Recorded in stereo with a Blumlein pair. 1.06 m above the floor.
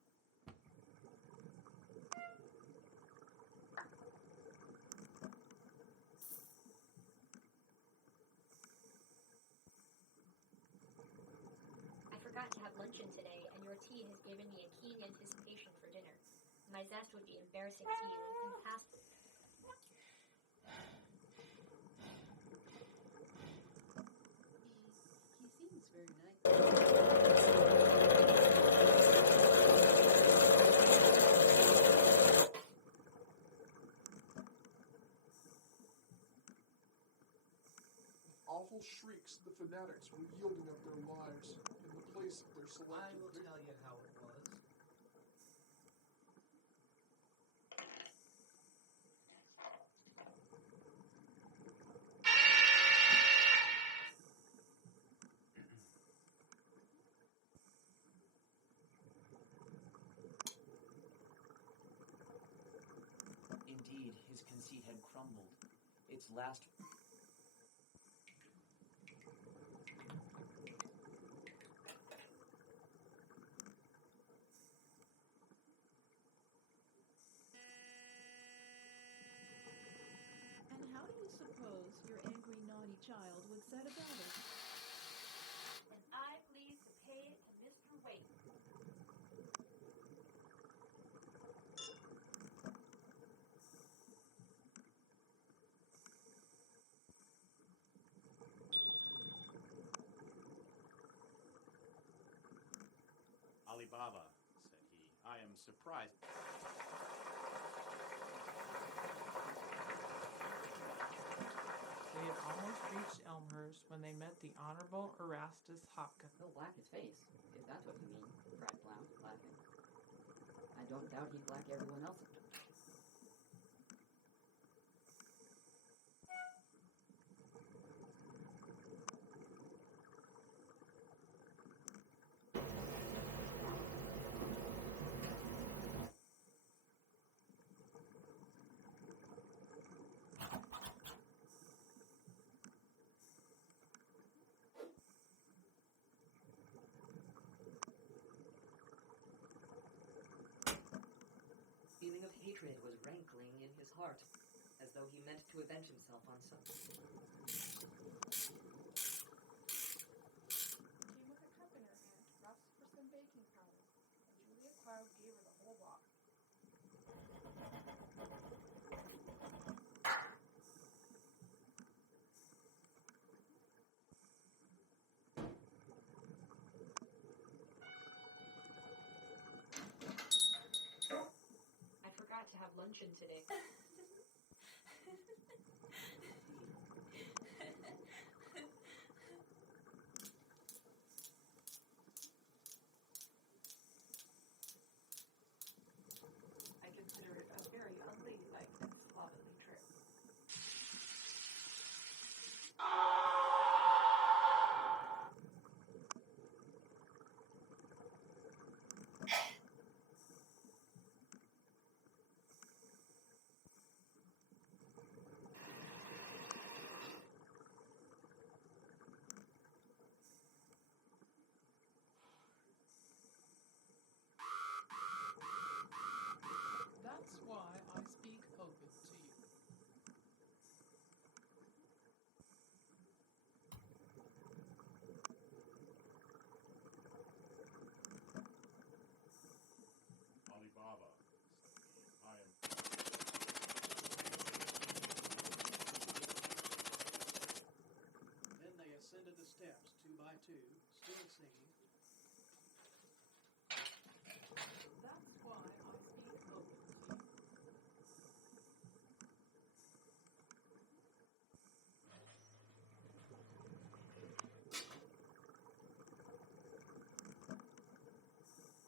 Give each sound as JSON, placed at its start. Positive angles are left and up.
{"t": 0.5, "sound": "a cupboard door", "azimuth_deg": -10, "distance_m": 0.6}
{"t": 2.1, "sound": "a flute", "azimuth_deg": -30, "distance_m": 1.4}
{"t": 3.8, "sound": "a clap", "azimuth_deg": 55, "distance_m": 0.8}
{"t": 6.2, "sound": "a dropped coin", "azimuth_deg": 25, "distance_m": 1.0}
{"t": 12.1, "sound": "a woman speaking", "azimuth_deg": -45, "distance_m": 1.8}
{"t": 17.9, "sound": "a cat meowing", "azimuth_deg": -60, "distance_m": 1.8}
{"t": 19.8, "sound": "breathing", "azimuth_deg": -40, "distance_m": 1.8}
{"t": 24.6, "sound": "a woman speaking", "azimuth_deg": -30, "distance_m": 1.5}
{"t": 26.4, "sound": "a drill", "azimuth_deg": 65, "distance_m": 0.6}
{"t": 32.5, "sound": "a snare drum", "azimuth_deg": -45, "distance_m": 1.3}
{"t": 38.3, "sound": "a woman speaking", "azimuth_deg": -25, "distance_m": 1.7}
{"t": 42.9, "sound": "a man speaking", "azimuth_deg": -35, "distance_m": 1.7}
{"t": 47.7, "sound": "a squeak", "azimuth_deg": 70, "distance_m": 0.5}
{"t": 52.2, "sound": "an alarm", "azimuth_deg": -40, "distance_m": 0.8}
{"t": 55.5, "sound": "throat clearing", "azimuth_deg": -60, "distance_m": 2.0}
{"t": 60.5, "sound": "chewing", "azimuth_deg": -5, "distance_m": 0.9}
{"t": 63.7, "sound": "a man speaking", "azimuth_deg": 45, "distance_m": 0.9}
{"t": 66.8, "sound": "a cough", "azimuth_deg": -25, "distance_m": 0.9}
{"t": 68.3, "sound": "dripping", "azimuth_deg": -25, "distance_m": 0.9}
{"t": 71.8, "sound": "a drawer", "azimuth_deg": -55, "distance_m": 1.7}
{"t": 77.5, "sound": "a buzzer", "azimuth_deg": -55, "distance_m": 0.7}
{"t": 80.7, "sound": "a woman speaking", "azimuth_deg": -45, "distance_m": 0.5}
{"t": 83.9, "sound": "sawing", "azimuth_deg": 30, "distance_m": 0.7}
{"t": 85.9, "sound": "a woman speaking", "azimuth_deg": -55, "distance_m": 2.0}
{"t": 91.8, "sound": "a clink", "azimuth_deg": 20, "distance_m": 1.1}
{"t": 98.7, "sound": "a chime", "azimuth_deg": -45, "distance_m": 1.2}
{"t": 103.7, "sound": "a man speaking", "azimuth_deg": 35, "distance_m": 0.7}
{"t": 106.2, "sound": "boiling", "azimuth_deg": 0, "distance_m": 1.3}
{"t": 112.1, "sound": "a woman speaking", "azimuth_deg": -5, "distance_m": 0.8}
{"t": 116.4, "sound": "a man speaking", "azimuth_deg": -50, "distance_m": 1.3}
{"t": 122.3, "sound": "a crack", "azimuth_deg": -40, "distance_m": 1.8}
{"t": 126.3, "sound": "a flute", "azimuth_deg": 20, "distance_m": 1.1}
{"t": 132.5, "sound": "hammering", "azimuth_deg": -60, "distance_m": 1.0}
{"t": 140.4, "sound": "a zipper", "azimuth_deg": -60, "distance_m": 2.0}
{"t": 144.7, "sound": "a whoosh", "azimuth_deg": -20, "distance_m": 1.1}
{"t": 150.7, "sound": "a door slam", "azimuth_deg": -40, "distance_m": 1.8}
{"t": 152.0, "sound": "a man speaking", "azimuth_deg": -50, "distance_m": 1.6}
{"t": 156.7, "sound": "a rattle", "azimuth_deg": 5, "distance_m": 1.6}
{"t": 161.0, "sound": "a woman speaking", "azimuth_deg": -25, "distance_m": 1.6}
{"t": 167.1, "sound": "writing", "azimuth_deg": -55, "distance_m": 1.4}
{"t": 170.0, "sound": "a clap", "azimuth_deg": -55, "distance_m": 2.0}
{"t": 175.4, "sound": "a gunshot", "azimuth_deg": -30, "distance_m": 0.9}
{"t": 177.8, "sound": "a trumpet", "azimuth_deg": -55, "distance_m": 0.9}
{"t": 179.7, "sound": "a bell", "azimuth_deg": 5, "distance_m": 1.9}
{"t": 182.0, "sound": "a woman speaking", "azimuth_deg": -65, "distance_m": 2.0}
{"t": 183.5, "sound": "a giggle", "azimuth_deg": 0, "distance_m": 1.7}
{"t": 190.2, "sound": "dripping", "azimuth_deg": -10, "distance_m": 1.1}
{"t": 196.8, "sound": "a woman speaking", "azimuth_deg": -65, "distance_m": 2.0}
{"t": 200.5, "sound": "frying", "azimuth_deg": -50, "distance_m": 0.7}
{"t": 202.8, "sound": "a scream", "azimuth_deg": -20, "distance_m": 1.0}
{"t": 209.3, "sound": "a sneeze", "azimuth_deg": -30, "distance_m": 0.5}
{"t": 215.5, "sound": "breathing", "azimuth_deg": -65, "distance_m": 2.0}
{"t": 222.1, "sound": "whispering", "azimuth_deg": -20, "distance_m": 0.9}
{"t": 224.4, "sound": "an alarm", "azimuth_deg": -25, "distance_m": 0.7}
{"t": 227.0, "sound": "a woman speaking", "azimuth_deg": 35, "distance_m": 0.9}
{"t": 233.7, "sound": "a thud", "azimuth_deg": -60, "distance_m": 2.0}
{"t": 240.5, "sound": "a man speaking", "azimuth_deg": 40, "distance_m": 0.8}
{"t": 242.6, "sound": "typing on a keyboard", "azimuth_deg": 10, "distance_m": 0.6}
{"t": 248.6, "sound": "a man speaking", "azimuth_deg": -15, "distance_m": 1.4}
{"t": 251.0, "sound": "dishes clattering", "azimuth_deg": -50, "distance_m": 1.1}
{"t": 255.0, "sound": "a woman speaking", "azimuth_deg": -60, "distance_m": 1.5}
{"t": 262.0, "sound": "a squeak", "azimuth_deg": -60, "distance_m": 2.0}
{"t": 264.7, "sound": "dishes clattering", "azimuth_deg": -15, "distance_m": 1.2}